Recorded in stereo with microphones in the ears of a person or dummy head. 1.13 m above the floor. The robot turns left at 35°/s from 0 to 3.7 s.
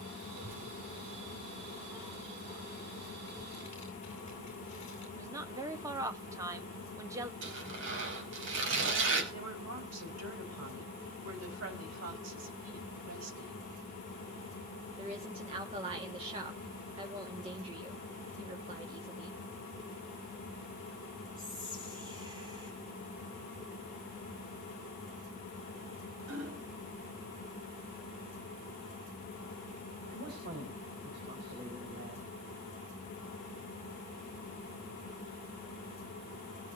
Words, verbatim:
It's not very far off the time when jelly... There were marks of dirt upon it where the friendly fox's feet rested. There isn't an alkali in the shop. I won't endanger you, he replied easily. What's funny?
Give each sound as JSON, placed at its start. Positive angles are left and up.
{"t": 0.4, "sound": "a child speaking", "side_deg": -80, "distance_m": 2.0}
{"t": 5.2, "sound": "a woman speaking", "side_deg": -15, "distance_m": 1.4}
{"t": 7.4, "sound": "tearing paper", "side_deg": -75, "distance_m": 5.0}
{"t": 9.3, "sound": "a woman speaking", "side_deg": -75, "distance_m": 5.5}
{"t": 15.0, "sound": "a woman speaking", "side_deg": -35, "distance_m": 2.0}
{"t": 21.4, "sound": "whispering", "side_deg": -25, "distance_m": 3.5}
{"t": 26.3, "sound": "hammering", "side_deg": -85, "distance_m": 5.5}
{"t": 30.1, "sound": "a man speaking", "side_deg": -55, "distance_m": 5.5}